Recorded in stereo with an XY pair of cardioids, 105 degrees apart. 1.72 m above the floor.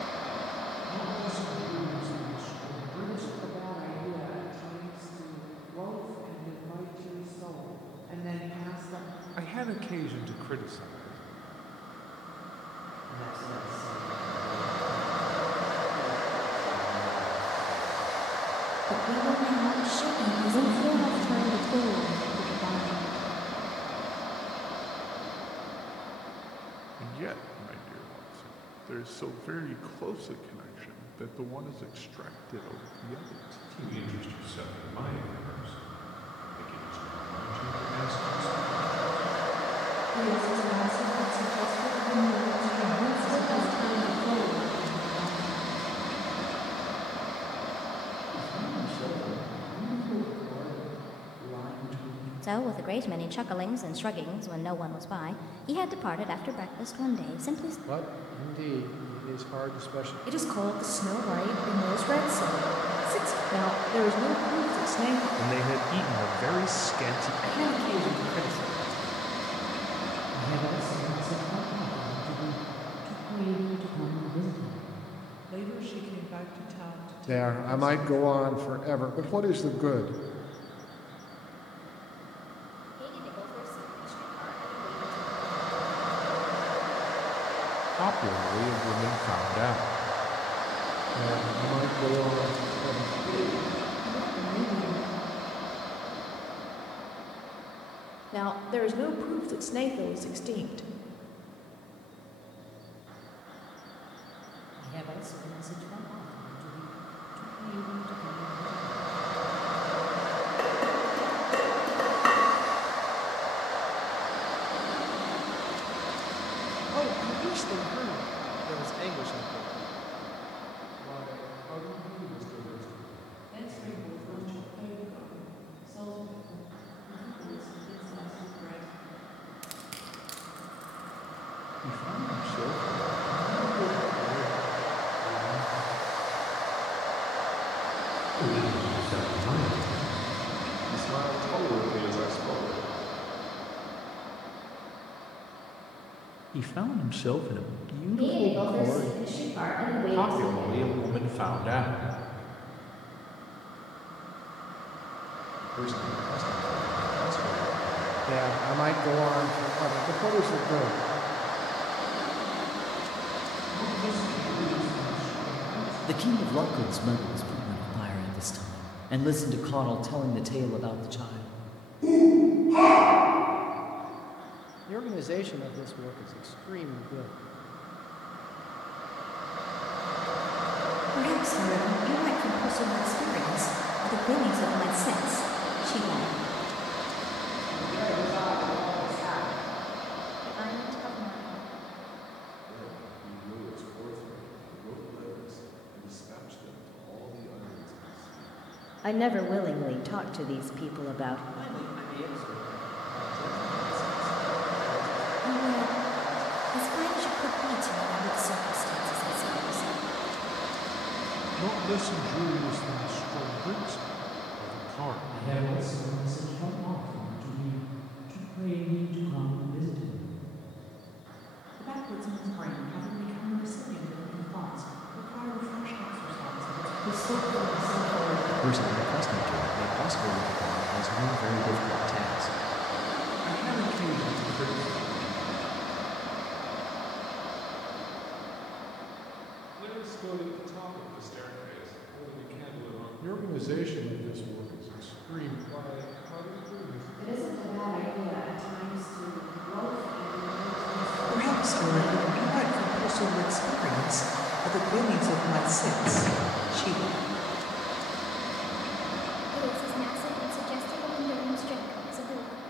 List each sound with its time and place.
0.9 s a man speaking: 40° right, 3.5 m; by 4.0 s 80° right, 1.8 m
3.0 s a woman speaking: 60° right, 1.6 m
9.4 s a man speaking: 70° right, 0.6 m
13.1 s a man speaking: 65° right, 1.4 m
18.9 s a woman speaking: 30° right, 1.1 m
20.5 s a woman speaking: 10° right, 0.9 m
27.0 s a man speaking: 20° right, 0.6 m
33.5 s a man speaking: 50° right, 2 m
40.1 s a woman speaking: 35° left, 2 m
43.0 s a woman speaking: 55° right, 1.8 m
48.3 s a man speaking: 5° right, 3.5 m
52.4 s a woman speaking: 25° left, 0.7 m
57.9 s a man speaking: 70° right, 0.7 m
60.3 s a woman speaking: 40° right, 1.1 m
63.5 s a woman speaking: 15° right, 1.0 m
65.4 s a man speaking: 5° right, 0.6 m
67.4 s a man speaking: 15° left, 1.6 m
70.3 s a man speaking: 65° right, 1.0 m
75.5 s a woman speaking: 45° right, 1.7 m
77.3 s a man speaking: 35° left, 0.6 m
83.0 s a woman speaking: 30° left, 1.7 m
88.0 s a man speaking: 40° left, 0.5 m
91.2 s a man speaking: 50° right, 1.0 m
93.2 s a woman speaking: 25° right, 2.5 m
98.3 s a woman speaking: 60° left, 0.9 m
104.8 s a man speaking: 30° right, 1.7 m
110.6 s dishes clattering: 10° right, 2.5 m
116.9 s a man speaking: 15° right, 0.8 m
121.0 s a man speaking: 20° right, 1.8 m
123.5 s a woman speaking: 5° right, 3 m
129.6 s crushing: 65° right, 0.8 m
131.8 s a man speaking: 20° left, 1.3 m
138.2 s a man speaking: 25° left, 1.5 m
140.9 s a man speaking: 60° right, 1.6 m
146.5 s a man speaking: 55° left, 0.6 m
148.2 s a woman speaking: 25° right, 1.9 m
150.1 s a man speaking: 5° right, 1.6 m
155.6 s a man speaking: 30° left, 1.9 m
158.3 s a man speaking: 35° right, 0.8 m
163.7 s a man speaking: 20° left, 4 m
166.1 s a man speaking: 25° left, 0.9 m
172.0 s a shout: 5° left, 3.5 m
174.9 s a man speaking: 55° left, 0.6 m
181.2 s a woman speaking: 5° left, 1.4 m
187.7 s a woman speaking: 10° right, 3.5 m
190.4 s a woman speaking: 40° right, 1.4 m
192.7 s a man speaking: 55° right, 1.7 m
199.0 s a woman speaking: 10° left, 0.9 m
201.6 s a man speaking: 10° left, 2.5 m
205.4 s a woman speaking: 5° right, 1.1 m
211.6 s a man speaking: 35° right, 0.9 m
215.3 s a man speaking: 20° right, 2 m
221.8 s a woman speaking: 30° right, 3 m
227.1 s a woman speaking: 10° right, 2 m
228.5 s a man speaking: 5° right, 1.1 m
233.4 s a man speaking: 35° right, 1.8 m
239.8 s a man speaking: 65° right, 2.0 m
243.2 s a man speaking: 70° right, 1.3 m
245.7 s a man speaking: 50° left, 1.0 m
247.2 s a woman speaking: 5° left, 3.5 m
251.3 s a woman speaking: 30° left, 1.5 m
256.1 s a gunshot: 5° right, 0.5 m
259.6 s a woman speaking: 40° left, 1.2 m